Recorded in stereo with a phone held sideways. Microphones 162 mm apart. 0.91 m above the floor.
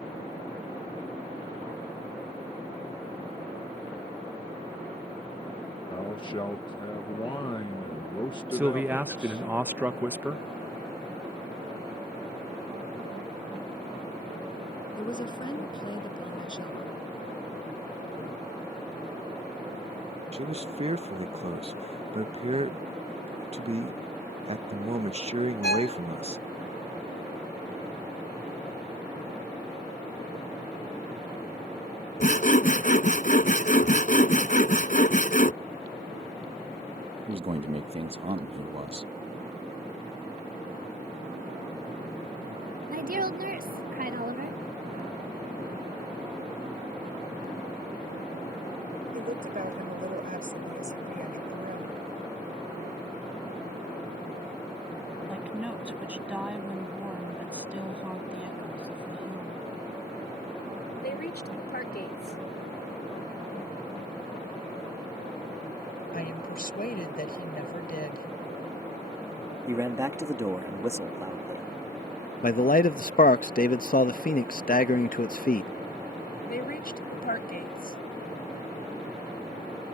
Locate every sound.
5.9 s a man speaking: 30° left (ahead or behind)
8.5 s a man speaking: 10° right (ahead or behind)
15.0 s a woman speaking: 30° left (ahead or behind)
20.3 s a man speaking: 40° right (ahead or behind)
25.6 s a violin: 90° left
32.2 s sawing: 55° left (ahead or behind)
37.3 s a man speaking: 35° right (ahead or behind)
42.9 s a woman speaking: 60° right (ahead or behind)
49.1 s a woman speaking: 55° right (ahead or behind)
55.3 s a woman speaking: 5° right (ahead or behind)
61.0 s a woman speaking: 70° left (ahead or behind)
66.1 s a woman speaking: 65° left (ahead or behind)
69.7 s a man speaking: 15° right (ahead or behind)
72.4 s a man speaking: 60° left (ahead or behind)
76.5 s a woman speaking: 65° left (ahead or behind)